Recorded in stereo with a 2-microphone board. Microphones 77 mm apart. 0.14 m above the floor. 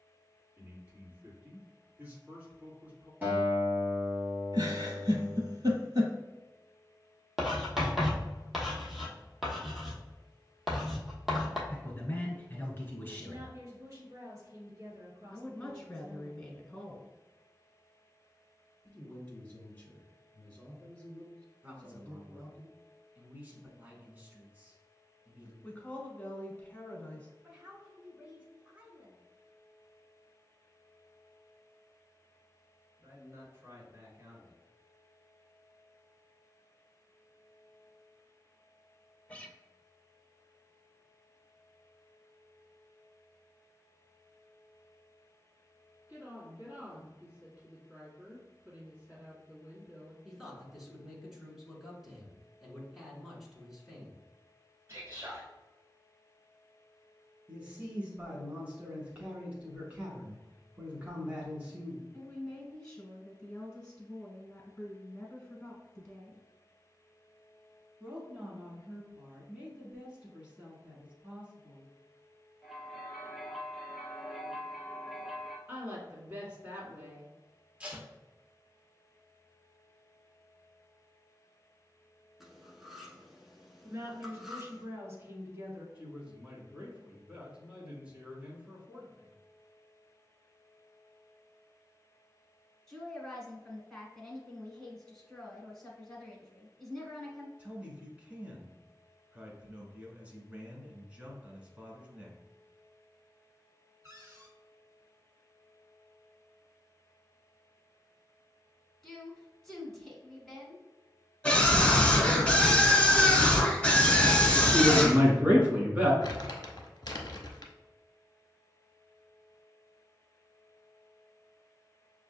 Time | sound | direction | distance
0.6 | a man speaking | 25° right (ahead or behind) | 1.9 m
3.2 | a guitar | 25° right (ahead or behind) | 1.6 m
4.5 | a giggle | 55° right (ahead or behind) | 1.0 m
7.4 | writing | 5° right (ahead or behind) | 1.1 m
11.7 | a man speaking | 25° left (ahead or behind) | 1.4 m
13.2 | a woman speaking | 40° right (ahead or behind) | 1.8 m
15.3 | a woman speaking | 15° left (ahead or behind) | 1.2 m
18.9 | a man speaking | 20° left (ahead or behind) | 1.6 m
21.6 | a man speaking | 25° right (ahead or behind) | 1.2 m
25.6 | a woman speaking | 20° left (ahead or behind) | 1.1 m
27.4 | a woman speaking | 20° right (ahead or behind) | 1.3 m
33.0 | a man speaking | 35° right (ahead or behind) | 2.0 m
39.3 | a guitar | 20° left (ahead or behind) | 0.5 m
46.1 | a woman speaking | 20° right (ahead or behind) | 1.8 m
50.2 | a man speaking | 5° right (ahead or behind) | 1.6 m
54.9 | a man speaking | 35° right (ahead or behind) | 1.1 m
57.5 | a man speaking | 20° right (ahead or behind) | 1.1 m
62.1 | a woman speaking | 10° left (ahead or behind) | 1.4 m
68.0 | a woman speaking | 20° right (ahead or behind) | 1.3 m
72.6 | a bell | centre (ahead or behind) | 0.6 m
75.7 | a woman speaking | 25° right (ahead or behind) | 1.8 m
77.8 | tape being pulled | 15° right (ahead or behind) | 1.1 m
82.4 | cutlery clinking | 5° right (ahead or behind) | 1.2 m
83.8 | a woman speaking | 35° right (ahead or behind) | 1.6 m
86.0 | a man speaking | 15° right (ahead or behind) | 1.3 m
92.9 | a woman speaking | 5° left (ahead or behind) | 1.4 m
97.6 | a man speaking | 20° right (ahead or behind) | 1.1 m
104.0 | a cupboard door | 40° right (ahead or behind) | 1.9 m
109.0 | a woman speaking | 5° left (ahead or behind) | 1.2 m
111.4 | a scream | 15° left (ahead or behind) | 1.2 m
114.7 | a man speaking | 25° right (ahead or behind) | 1.4 m
116.2 | crumpling | 60° left (ahead or behind) | 0.7 m